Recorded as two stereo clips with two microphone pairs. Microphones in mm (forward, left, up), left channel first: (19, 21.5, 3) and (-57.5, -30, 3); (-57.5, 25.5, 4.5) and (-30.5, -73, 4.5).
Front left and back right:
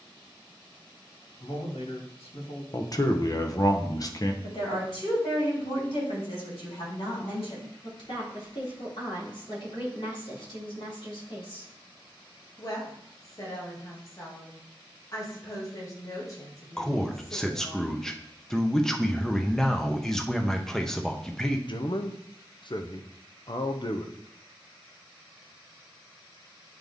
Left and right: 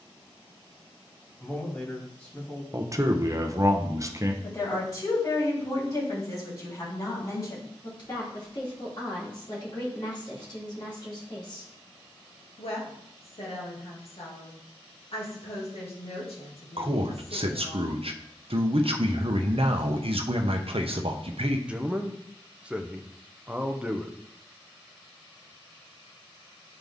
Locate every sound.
1.4 s a man speaking: 30° left, 2 m
2.7 s a man speaking: 15° right, 0.8 m
4.4 s a woman speaking: 50° left, 3.5 m
7.8 s a woman speaking: 60° left, 3 m
12.6 s a woman speaking: 90° left, 2 m
16.8 s a man speaking: 50° right, 0.7 m
21.7 s a man speaking: 5° left, 0.6 m